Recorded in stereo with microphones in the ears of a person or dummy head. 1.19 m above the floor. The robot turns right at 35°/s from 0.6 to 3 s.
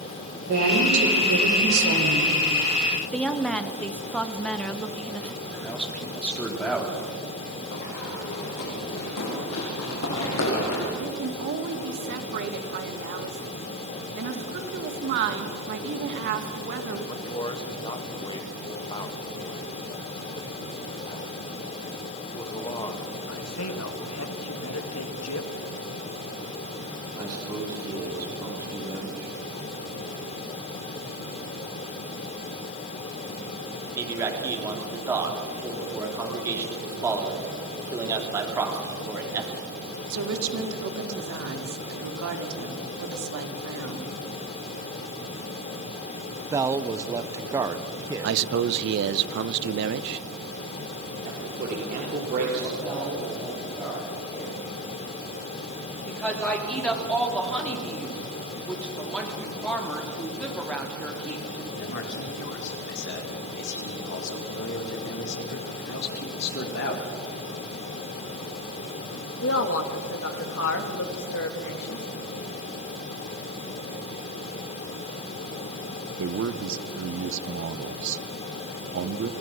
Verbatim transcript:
The young man, at least, thought his manner of looking at it. The house people stirred about. It can only be separated by analysis. And a scrupulous mind might even ask whether what yours is not the way to go about it. We'll go on. I say now, haven't you meditated, Jip? I suppose it is not the end. Maybe Rakeen wants to talk before a congregation is following, filling us by proxy for an effort. Sir Richmond opened his eyes and regarded him with a slight frown. Bell was left to guard him. I suppose he has promised you marriage? Putting ample brakes on Bell was left to guard him. Because I eat up all the honeybees, which the munchkin farmers who live around here keep. The marching of yours, I said. Is he also familiar with the secret? The house people stirred about. We all want to set up the car for the disturbed nation. They were his earliest monologues. On with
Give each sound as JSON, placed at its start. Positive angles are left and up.
{"t": 0.5, "sound": "a woman speaking", "azimuth_deg": -130, "distance_m": 3.5}
{"t": 3.1, "sound": "a woman speaking", "side_deg": 10, "distance_m": 1.0}
{"t": 5.4, "sound": "a man speaking", "side_deg": 5, "distance_m": 3.0}
{"t": 7.7, "sound": "running footsteps", "side_deg": 70, "distance_m": 6.0}
{"t": 11.0, "sound": "a woman speaking", "side_deg": -55, "distance_m": 2.5}
{"t": 17.1, "sound": "a man speaking", "side_deg": 25, "distance_m": 1.7}
{"t": 23.3, "sound": "a man speaking", "side_deg": 80, "distance_m": 1.6}
{"t": 27.2, "sound": "a man speaking", "side_deg": -20, "distance_m": 3.0}
{"t": 34.0, "sound": "a man speaking", "side_deg": -15, "distance_m": 3.5}
{"t": 40.1, "sound": "a woman speaking", "side_deg": -90, "distance_m": 2.5}
{"t": 46.5, "sound": "a man speaking", "side_deg": -15, "distance_m": 0.7}
{"t": 48.2, "sound": "a man speaking", "side_deg": -55, "distance_m": 0.6}
{"t": 51.2, "sound": "a man speaking", "side_deg": -50, "distance_m": 3.0}
{"t": 52.8, "sound": "a man speaking", "side_deg": -5, "distance_m": 7.5}
{"t": 56.1, "sound": "a woman speaking", "side_deg": 10, "distance_m": 3.0}
{"t": 61.8, "sound": "a man speaking", "side_deg": 65, "distance_m": 2.5}
{"t": 65.7, "sound": "a man speaking", "side_deg": 55, "distance_m": 3.0}
{"t": 69.4, "sound": "a woman speaking", "side_deg": 70, "distance_m": 2.0}
{"t": 76.2, "sound": "a man speaking", "side_deg": -55, "distance_m": 0.7}